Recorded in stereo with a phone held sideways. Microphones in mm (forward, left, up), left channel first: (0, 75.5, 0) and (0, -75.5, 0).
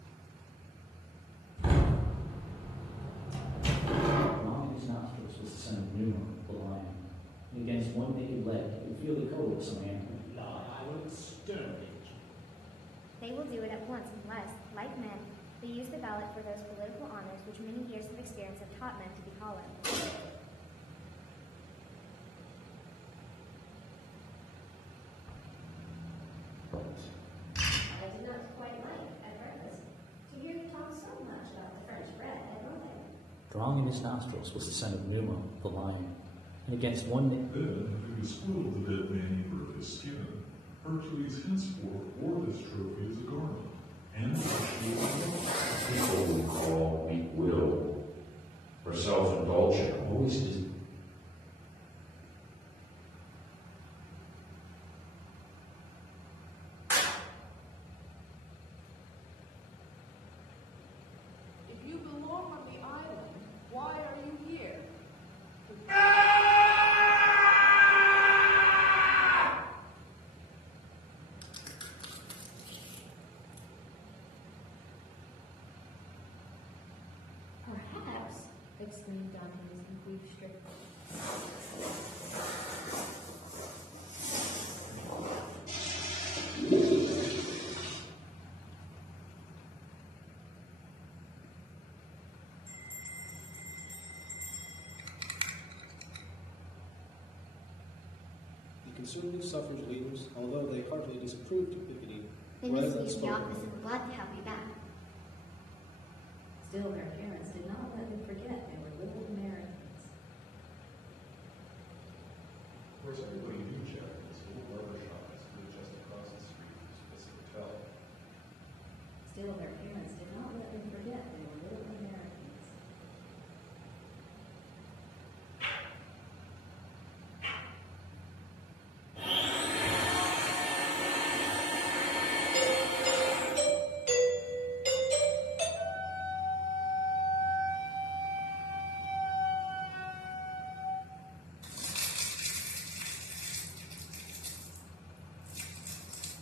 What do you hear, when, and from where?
1.6 s a door slam: 35° right (ahead or behind), 3 m
4.3 s a man speaking: 30° right (ahead or behind), 1.7 m
10.1 s a man speaking: 50° left (ahead or behind), 1.2 m
13.2 s a woman speaking: 10° left (ahead or behind), 1.0 m
19.8 s a gunshot: 40° left (ahead or behind), 1.7 m
25.3 s writing: 20° left (ahead or behind), 1.8 m
27.9 s a woman speaking: 25° right (ahead or behind), 4 m
33.5 s a man speaking: 30° right (ahead or behind), 0.7 m
37.5 s a man speaking: 20° left (ahead or behind), 3 m
44.4 s footsteps: 40° left (ahead or behind), 2.5 m; by 46.7 s 30° left (ahead or behind), 1.4 m
45.7 s a man speaking: 15° right (ahead or behind), 2.5 m
56.9 s a clap: 15° right (ahead or behind), 3.5 m
61.7 s a woman speaking: 35° left (ahead or behind), 1.2 m
65.9 s a scream: 45° left (ahead or behind), 3.5 m
71.4 s a crack: 35° left (ahead or behind), 1.0 m
77.6 s a woman speaking: 70° left (ahead or behind), 1.3 m
80.7 s footsteps: 35° left (ahead or behind), 3.5 m; by 85.6 s 55° left (ahead or behind), 2 m
85.7 s a toilet flushing: 60° left (ahead or behind), 1.6 m
92.7 s a bell: 35° left (ahead or behind), 1.8 m
95.0 s a rattle: 35° right (ahead or behind), 0.6 m
98.8 s a man speaking: 50° left (ahead or behind), 0.8 m
102.6 s a woman speaking: 10° left (ahead or behind), 1.3 m
106.6 s a woman speaking: 10° right (ahead or behind), 2.5 m
113.0 s a man speaking: 25° right (ahead or behind), 3 m
119.3 s a woman speaking: 70° left (ahead or behind), 2 m
125.6 s a whoosh: 85° left, 2.5 m
129.2 s a blender: 65° left (ahead or behind), 4 m
132.5 s a doorbell: 60° left (ahead or behind), 2.5 m
135.8 s a flute: 25° right (ahead or behind), 3 m
141.6 s crumpling: 55° left (ahead or behind), 1.9 m